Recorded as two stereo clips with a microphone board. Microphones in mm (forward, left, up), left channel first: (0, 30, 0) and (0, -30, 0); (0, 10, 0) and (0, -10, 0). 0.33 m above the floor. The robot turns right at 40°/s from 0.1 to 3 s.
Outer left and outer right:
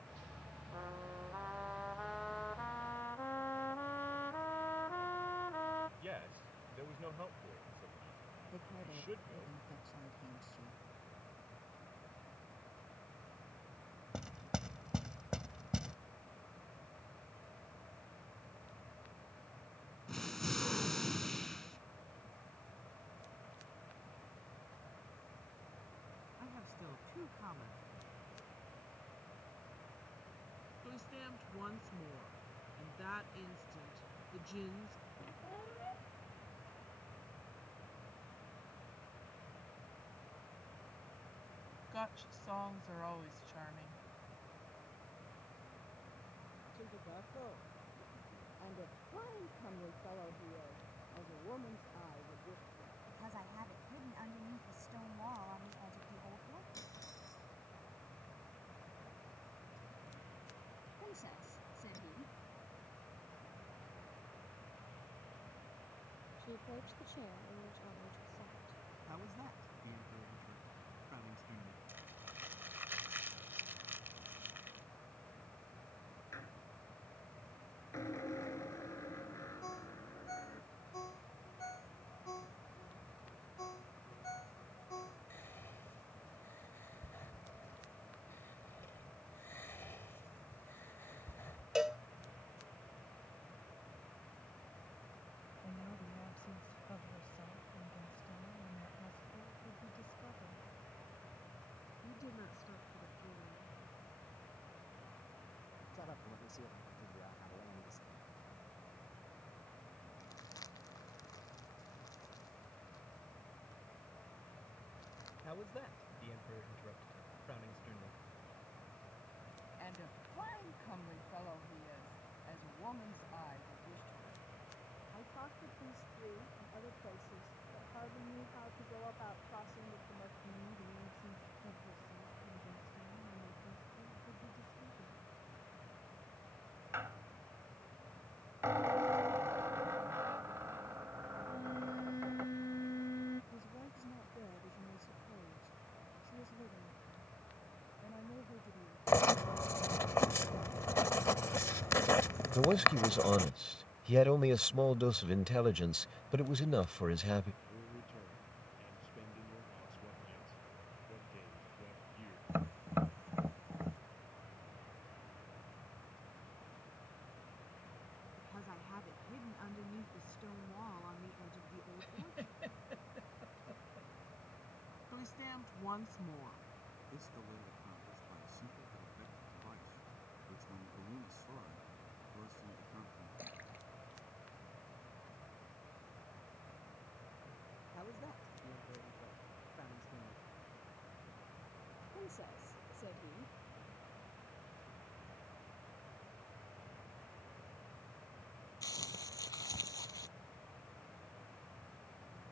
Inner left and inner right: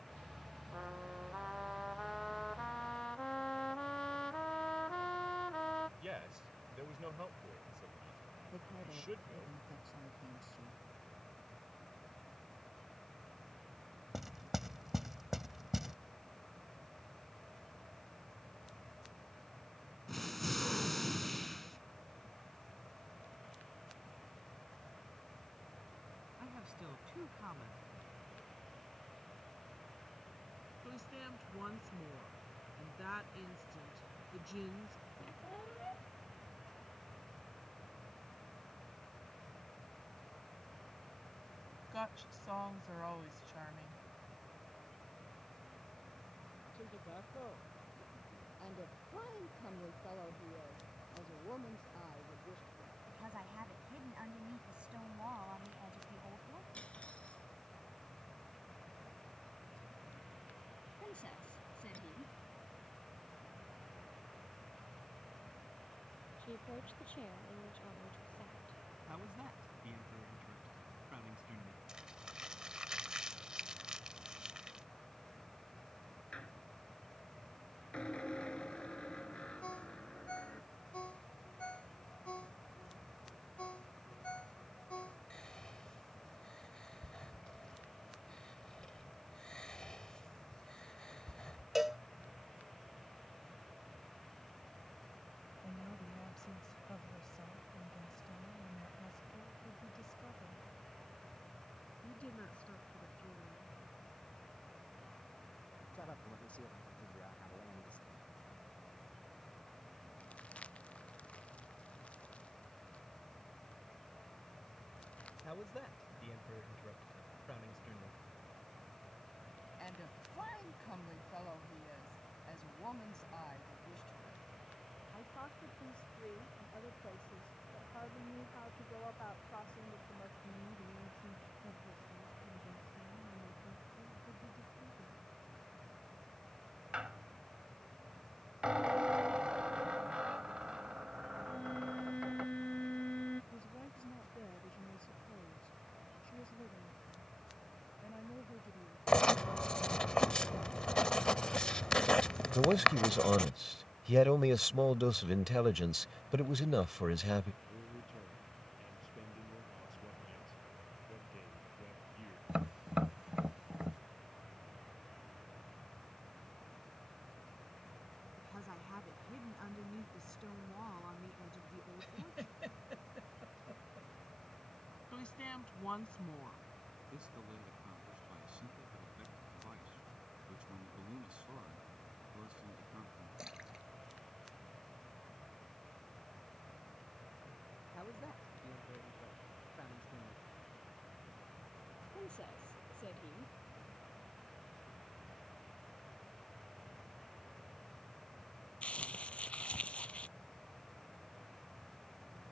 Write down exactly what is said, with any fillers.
Yes, there was no help for it, said Peter. They parted should at the intersection with Haines Street. I have still two comments. So he stamped once more, and that instant the gins Gotch songs are always charming. And a fine comely fellow he is, as a woman's eye would wish for. Because I have it hidden underneath the stone wall on the edge of the old fortress. Princess, said he. She approached the chair in which Arnold sat. How was that? The Emperor interrupted, frowning keenly. And now the absence of herself and Gaston and their escort would be discovered. You did not search for the jewelry. Sarà come che sia partigiana, lei How was that? The Emperor interrupted her, frowning sternly. And a fine comely fellow he is, as a woman's eye would wish for. I talked with these three in other places, but hardly knew how to go about crossing with the Marquis, the agents of the East and Gaston, and they think they could be defeated. His wife is not dead, as you may suppose. She is living, and I know her to be. Nowinski was honest. He had only a small dose of intelligence, but it was enough for his happy. We'll return and spend in your house what nights, what days, what years. Because I have it hidden underneath the stone wall on the edge of the old fortress. So he stamped once more. It's the way accomplished by a simple but effective device, which when the balloonist saw it, burst into confidence. How was that? The Emperor interrupted, frowning keenly. Princess, said he.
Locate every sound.
0.7 s a trumpet: 55° right; by 5.9 s 35° left
6.0 s a man speaking: 30° right (ahead or behind)
8.5 s a woman speaking: centre (ahead or behind)
14.1 s knocking: 15° right (ahead or behind)
20.1 s an explosion: 10° left (ahead or behind)
26.4 s a man speaking: 45° right (ahead or behind)
30.8 s a woman speaking: 5° right (ahead or behind)
35.2 s a squeak: 25° left (ahead or behind)
41.9 s a woman speaking: centre (ahead or behind)
46.7 s a man speaking: 70° left (ahead or behind)
48.6 s a woman speaking: 40° left (ahead or behind)
53.1 s a woman speaking: 60° right (ahead or behind)
56.7 s cutlery clinking: 70° left (ahead or behind)
61.0 s a woman speaking: 65° left (ahead or behind)
66.4 s a woman speaking: 85° left
69.1 s a man speaking: 60° right (ahead or behind)
71.9 s crumpling: 35° right (ahead or behind)
76.3 s a squeak: 55° left (ahead or behind)
79.6 s a ringtone: 70° left (ahead or behind)
85.3 s whispering: 40° left (ahead or behind)
91.8 s a cowbell: 10° right (ahead or behind)
95.6 s a woman speaking: 25° left (ahead or behind)
102.0 s a woman speaking: 65° left (ahead or behind)
105.9 s a man speaking: 75° left (ahead or behind)
110.2 s crumpling: 85° left
115.4 s a man speaking: 20° left (ahead or behind)
119.8 s a woman speaking: 30° left (ahead or behind)
125.1 s a woman speaking: 55° left (ahead or behind)
130.4 s a woman speaking: 75° left (ahead or behind)
136.9 s a squeak: 50° right (ahead or behind)
141.5 s a violin: 75° left (ahead or behind)
143.5 s a woman speaking: 55° left (ahead or behind)
149.1 s writing: 45° left (ahead or behind)
152.6 s a man speaking: 15° right (ahead or behind)
157.6 s a man speaking: 10° left (ahead or behind)
162.5 s tapping: 45° right (ahead or behind)
168.4 s a woman speaking: 20° left (ahead or behind)
172.0 s a giggle: 25° right (ahead or behind)
175.1 s a woman speaking: 60° left (ahead or behind)
177.1 s a man speaking: 60° right (ahead or behind)
183.4 s a splash: 30° right (ahead or behind)
187.9 s a man speaking: 65° left (ahead or behind)
192.1 s a woman speaking: 55° left (ahead or behind)
198.8 s crumpling: 80° left